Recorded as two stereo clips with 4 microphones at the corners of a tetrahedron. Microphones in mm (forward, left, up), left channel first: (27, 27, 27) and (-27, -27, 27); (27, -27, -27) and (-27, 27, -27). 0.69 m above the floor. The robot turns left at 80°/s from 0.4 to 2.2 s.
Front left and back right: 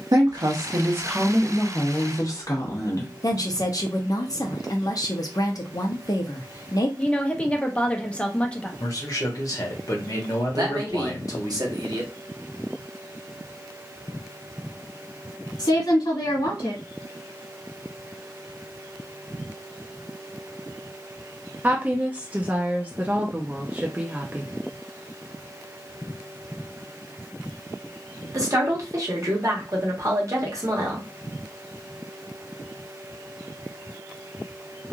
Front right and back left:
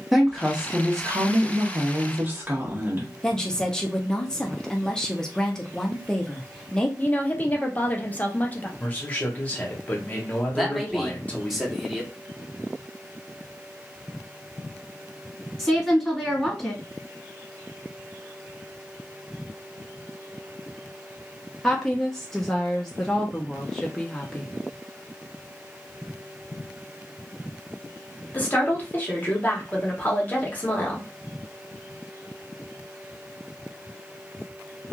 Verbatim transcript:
Then custom is common in the highlands of Scotland. Then she said she would not sell it unless she was granted one favor. Nate? You know, Hippie never bothered himself much about it. Mercer shook his head, but made no other that reply may be, until we said the idiot. Save them till they are wanted. Happiness desires that all the world should be happy. The startled Fisher drew back with an apologetic smile.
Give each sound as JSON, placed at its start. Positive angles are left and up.
{"t": 0.1, "sound": "a woman speaking", "azimuth_deg": -140, "distance_m": 1.0}
{"t": 3.2, "sound": "a woman speaking", "azimuth_deg": 30, "distance_m": 0.7}
{"t": 7.0, "sound": "a woman speaking", "azimuth_deg": -15, "distance_m": 0.6}
{"t": 8.8, "sound": "a man speaking", "azimuth_deg": 20, "distance_m": 1.2}
{"t": 10.5, "sound": "a man speaking", "azimuth_deg": -140, "distance_m": 1.1}
{"t": 15.6, "sound": "a woman speaking", "azimuth_deg": 40, "distance_m": 1.9}
{"t": 21.6, "sound": "a woman speaking", "azimuth_deg": -115, "distance_m": 0.5}
{"t": 28.3, "sound": "a woman speaking", "azimuth_deg": -105, "distance_m": 1.1}